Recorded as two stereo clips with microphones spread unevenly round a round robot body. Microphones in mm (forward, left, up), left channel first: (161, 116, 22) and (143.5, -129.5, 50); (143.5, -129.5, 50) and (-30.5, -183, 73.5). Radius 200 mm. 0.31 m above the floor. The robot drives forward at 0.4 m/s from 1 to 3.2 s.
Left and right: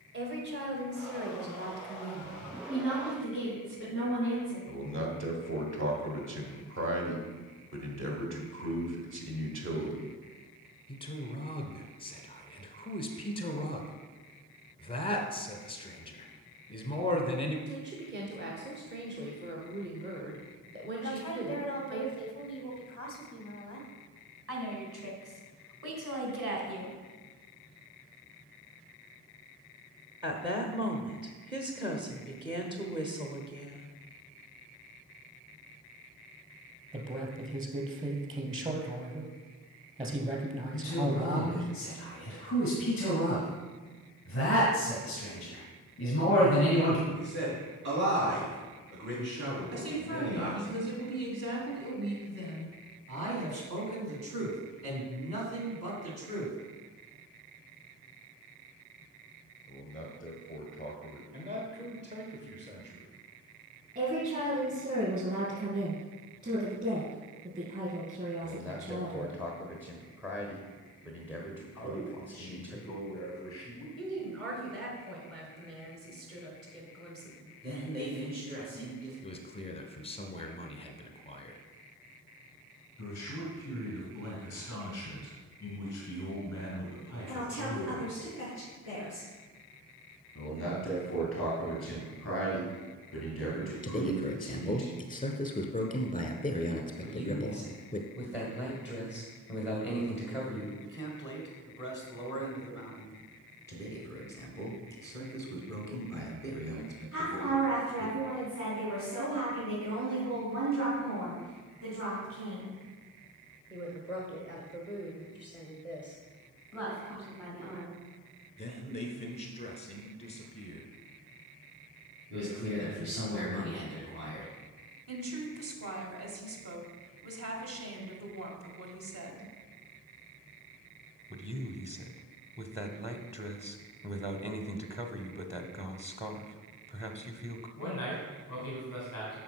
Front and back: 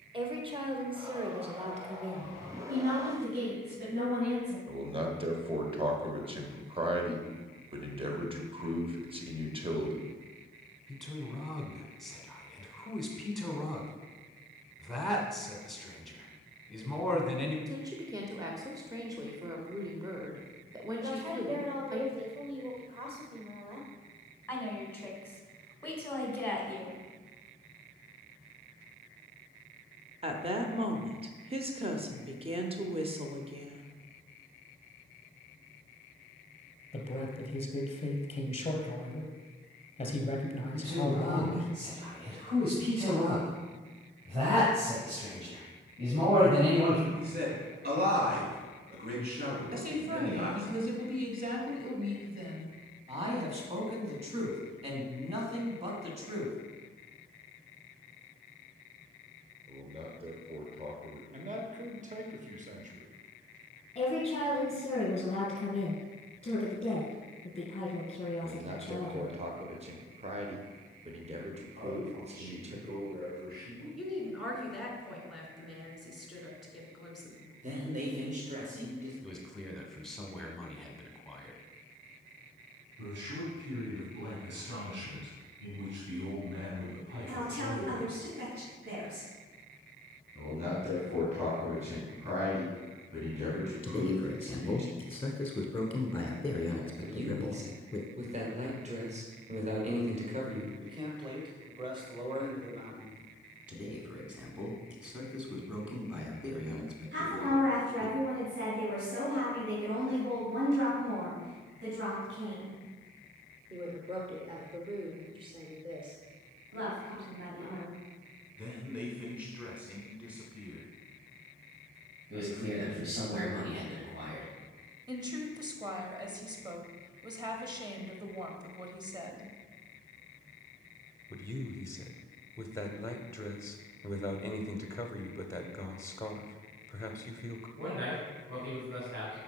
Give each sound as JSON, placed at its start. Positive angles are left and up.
{"t": 0.1, "sound": "a woman speaking", "azimuth_deg": -105, "distance_m": 1.8}
{"t": 2.7, "sound": "a woman speaking", "azimuth_deg": -130, "distance_m": 2.5}
{"t": 4.7, "sound": "a man speaking", "azimuth_deg": -105, "distance_m": 1.7}
{"t": 10.9, "sound": "a man speaking", "azimuth_deg": 90, "distance_m": 1.1}
{"t": 17.7, "sound": "a woman speaking", "azimuth_deg": -90, "distance_m": 1.4}
{"t": 21.0, "sound": "a woman speaking", "azimuth_deg": 140, "distance_m": 1.3}
{"t": 24.5, "sound": "a woman speaking", "azimuth_deg": -60, "distance_m": 3.5}
{"t": 30.2, "sound": "a woman speaking", "azimuth_deg": -150, "distance_m": 1.0}
{"t": 36.9, "sound": "a man speaking", "azimuth_deg": -35, "distance_m": 2.5}
{"t": 40.7, "sound": "a man speaking", "azimuth_deg": 140, "distance_m": 1.9}
{"t": 47.1, "sound": "a man speaking", "azimuth_deg": -130, "distance_m": 4.0}
{"t": 49.7, "sound": "a woman speaking", "azimuth_deg": -125, "distance_m": 2.5}
{"t": 53.1, "sound": "a man speaking", "azimuth_deg": -105, "distance_m": 3.0}
{"t": 59.7, "sound": "a man speaking", "azimuth_deg": 155, "distance_m": 1.0}
{"t": 61.3, "sound": "a man speaking", "azimuth_deg": -145, "distance_m": 1.2}
{"t": 64.0, "sound": "a woman speaking", "azimuth_deg": -40, "distance_m": 4.0}
{"t": 68.4, "sound": "a man speaking", "azimuth_deg": 180, "distance_m": 1.0}
{"t": 71.8, "sound": "a man speaking", "azimuth_deg": 160, "distance_m": 2.0}
{"t": 74.0, "sound": "a woman speaking", "azimuth_deg": -70, "distance_m": 4.0}
{"t": 77.6, "sound": "a man speaking", "azimuth_deg": -135, "distance_m": 1.7}
{"t": 79.2, "sound": "a man speaking", "azimuth_deg": 90, "distance_m": 1.0}
{"t": 83.0, "sound": "a man speaking", "azimuth_deg": 165, "distance_m": 3.5}
{"t": 87.3, "sound": "a woman speaking", "azimuth_deg": -140, "distance_m": 4.5}
{"t": 90.3, "sound": "a man speaking", "azimuth_deg": 135, "distance_m": 3.0}
{"t": 93.8, "sound": "a man speaking", "azimuth_deg": 60, "distance_m": 1.0}
{"t": 97.0, "sound": "a man speaking", "azimuth_deg": 175, "distance_m": 1.7}
{"t": 100.8, "sound": "a man speaking", "azimuth_deg": 140, "distance_m": 1.4}
{"t": 103.7, "sound": "a man speaking", "azimuth_deg": -80, "distance_m": 3.0}
{"t": 107.1, "sound": "a woman speaking", "azimuth_deg": -155, "distance_m": 3.0}
{"t": 113.7, "sound": "a woman speaking", "azimuth_deg": 170, "distance_m": 1.1}
{"t": 116.7, "sound": "a woman speaking", "azimuth_deg": 170, "distance_m": 3.0}
{"t": 118.6, "sound": "a man speaking", "azimuth_deg": 110, "distance_m": 1.3}
{"t": 122.3, "sound": "a man speaking", "azimuth_deg": -135, "distance_m": 3.0}
{"t": 125.1, "sound": "a woman speaking", "azimuth_deg": -95, "distance_m": 1.9}
{"t": 131.3, "sound": "a man speaking", "azimuth_deg": -15, "distance_m": 0.9}
{"t": 137.8, "sound": "a man speaking", "azimuth_deg": 155, "distance_m": 3.0}